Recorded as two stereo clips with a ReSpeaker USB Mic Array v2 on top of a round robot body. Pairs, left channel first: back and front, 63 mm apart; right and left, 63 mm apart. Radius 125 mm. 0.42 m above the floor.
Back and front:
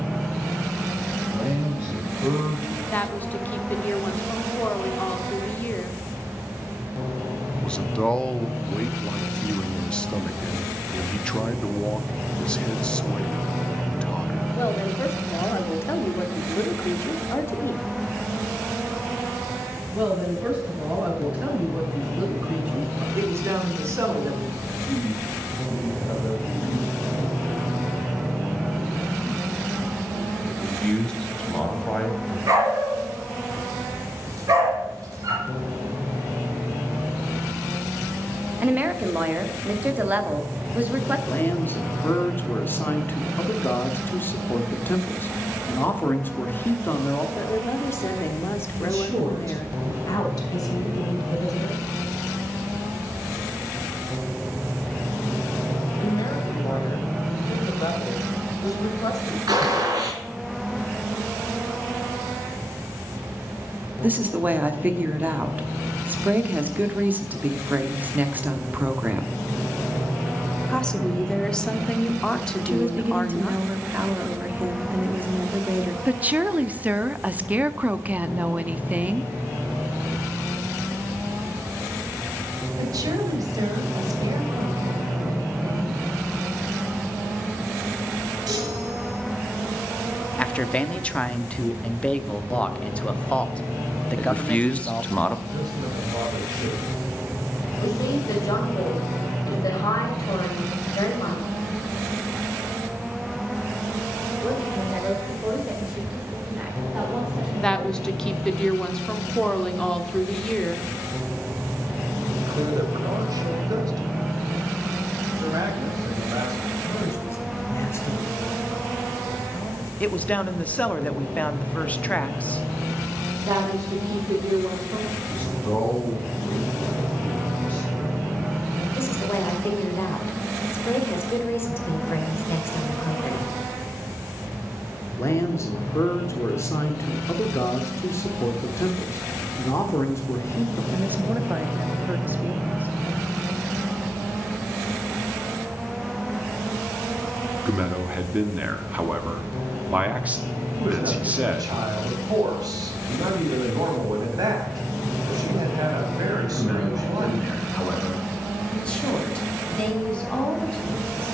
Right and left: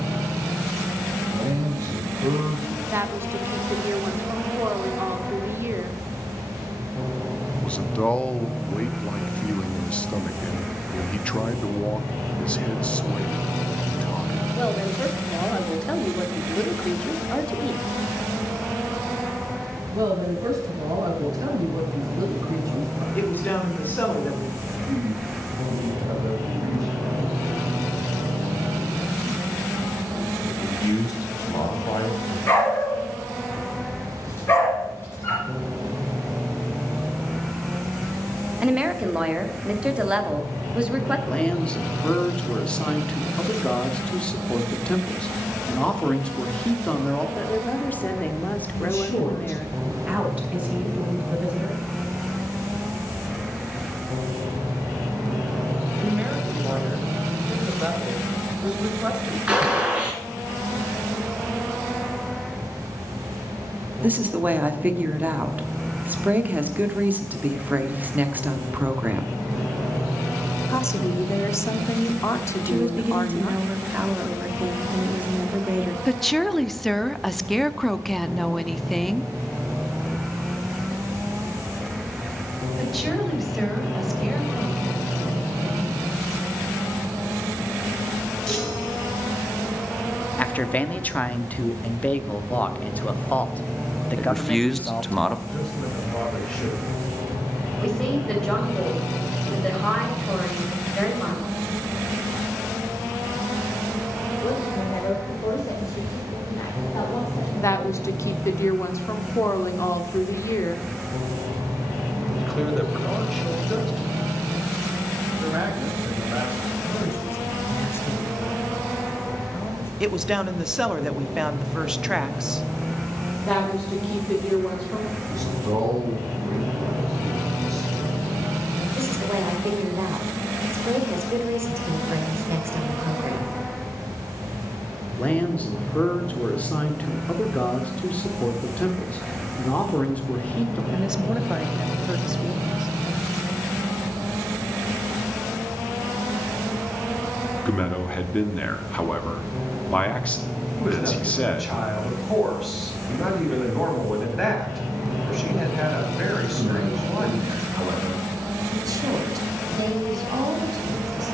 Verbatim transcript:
That was to keep the near ones from quarreling all through the year. It was a dull, weight-like feeling in his stomach, and when he tried to walk, his head swayed. He tottered. Well, then, first of all, I will tell you what these little creatures are to eat. Well, then, first of all, I will tell you what these little creatures are. It was down in the cellar that we used to modify it. An American lawyer, Mister DeLevel, was requesting lambs and herds were assigned to other gods to support the temples, and offerings were heaped on their altars. But their mother said they must grow up in there. Out is he looking for visitor? The American lawyer, Mister DeLevel, was requesting. This is the way I figure it out. Sprague has good reason to be afraid he's next on the program. Possibly there is something you ought to do. She was beginning to know her power over him, and it was never greater. But surely, sir, a scarecrow can't know anything. But surely, sir, a scarecrow can't know anything. After vainly trying to inveigle Locke into a fault, the it government refused to modify. We see that John Bull is a high-touring, very much. That was to keep the dear ones from quarreling all through the year. Clear that Bernard Shaw does. Sir Magnus has a master. Where is this nasty boy? It was down in the cellar that we found the first tracks. That was to keep the dear ones from. It's a dull, weight-like feeling. This is the way I figured it out. Sprague has good reason to be afraid he's next on the program. Lambs and herds were assigned to other gods to support the temples, and offerings were heaped up. And this mortified him and hurt his feelings. Gummetto had been there, however, by accident, as he said. Child, of course. Not even a normal one at that. For she had had a very strange life there, however. In short, they used all the tools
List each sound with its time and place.
1.3 s a man speaking: 70° left, 2.5 m
2.9 s a woman speaking: 125° left, 1.4 m
7.6 s a man speaking: 130° right, 0.7 m
14.5 s a woman speaking: 155° right, 1.5 m
19.9 s a woman speaking: 70° left, 4.5 m
23.1 s a man speaking: 35° right, 2 m
24.6 s a man speaking: 120° left, 3.5 m
30.4 s a man speaking: 105° right, 3 m
32.5 s a dog barking: 35° right, 4 m
38.6 s a woman speaking: 35° left, 1.5 m
41.3 s a man speaking: 150° right, 1.5 m
47.4 s a woman speaking: 145° right, 1.1 m
48.7 s a woman speaking: 35° right, 5.5 m
50.1 s a woman speaking: 155° left, 3.5 m
56.0 s a woman speaking: 165° left, 2.5 m
59.5 s a gunshot: 15° left, 3.5 m
64.0 s a woman speaking: 45° left, 1.2 m
70.7 s a woman speaking: 110° right, 1.3 m
72.7 s a woman speaking: 45° left, 1.2 m
76.0 s a woman speaking: 5° right, 0.8 m
82.8 s a woman speaking: straight ahead, 3 m
88.5 s a chime: 10° right, 5 m
90.4 s a man speaking: 130° right, 1.0 m
94.2 s a man speaking: 170° right, 0.7 m
95.5 s a man speaking: 15° right, 5.5 m
97.8 s a woman speaking: 170° right, 3.5 m
104.4 s a woman speaking: 75° right, 2.5 m
107.6 s a woman speaking: 105° right, 1.4 m
112.4 s a man speaking: straight ahead, 2 m
115.3 s a man speaking: 30° left, 2.5 m
116.8 s a man speaking: 135° right, 2.5 m
120.0 s a man speaking: 160° left, 1.0 m
123.4 s a woman speaking: 15° right, 2.5 m
125.3 s a man speaking: 120° left, 3 m
128.9 s a woman speaking: 135° left, 2.5 m
135.2 s a man speaking: 150° right, 1.2 m
140.9 s a woman speaking: 20° left, 1.0 m
147.7 s a man speaking: 40° right, 1.4 m
150.8 s a man speaking: straight ahead, 4 m
156.6 s a man speaking: 100° left, 4 m
158.7 s a woman speaking: 105° left, 3 m